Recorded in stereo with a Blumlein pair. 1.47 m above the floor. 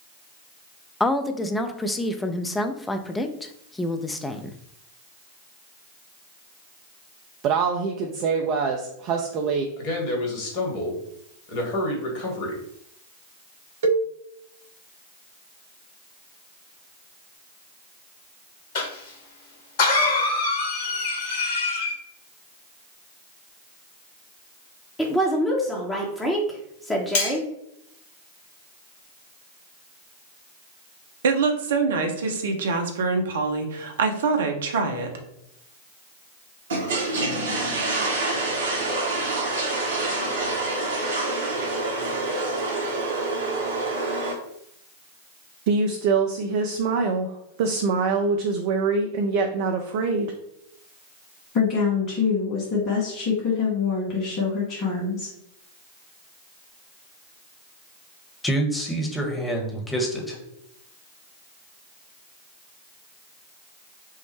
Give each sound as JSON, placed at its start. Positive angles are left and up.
{"t": 1.0, "sound": "a woman speaking", "azimuth_deg": 10, "distance_m": 0.6}
{"t": 7.4, "sound": "a woman speaking", "azimuth_deg": -40, "distance_m": 0.5}
{"t": 9.8, "sound": "a man speaking", "azimuth_deg": 45, "distance_m": 1.8}
{"t": 13.8, "sound": "a cowbell", "azimuth_deg": -65, "distance_m": 1.6}
{"t": 18.8, "sound": "a cough", "azimuth_deg": 55, "distance_m": 2.0}
{"t": 25.0, "sound": "a woman speaking", "azimuth_deg": 10, "distance_m": 0.9}
{"t": 27.1, "sound": "cutlery clinking", "azimuth_deg": 60, "distance_m": 1.8}
{"t": 31.2, "sound": "a woman speaking", "azimuth_deg": -60, "distance_m": 0.9}
{"t": 36.7, "sound": "a toilet flushing", "azimuth_deg": -65, "distance_m": 1.2}
{"t": 45.7, "sound": "a woman speaking", "azimuth_deg": -50, "distance_m": 0.5}
{"t": 51.5, "sound": "a woman speaking", "azimuth_deg": 40, "distance_m": 1.9}
{"t": 58.4, "sound": "a man speaking", "azimuth_deg": 10, "distance_m": 1.2}